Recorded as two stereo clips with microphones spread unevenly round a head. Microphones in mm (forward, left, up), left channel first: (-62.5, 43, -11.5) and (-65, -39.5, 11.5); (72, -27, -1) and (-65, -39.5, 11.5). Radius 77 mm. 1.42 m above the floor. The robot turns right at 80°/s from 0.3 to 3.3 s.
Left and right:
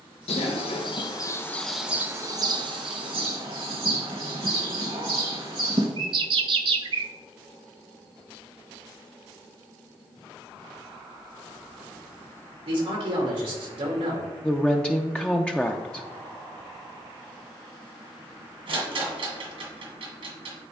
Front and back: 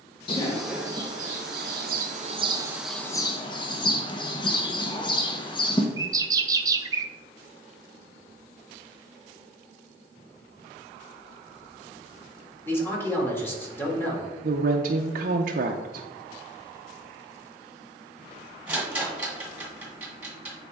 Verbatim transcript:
These archaeologists don't know. The renting contract.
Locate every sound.
0.3 s a bird: 65° left, 1.0 m; by 5.9 s 55° right, 1.0 m
6.0 s a bird: 110° right, 0.7 m
12.7 s a man speaking: 70° right, 2.5 m
14.4 s a woman speaking: 175° left, 0.5 m
18.7 s a rattle: 95° right, 1.9 m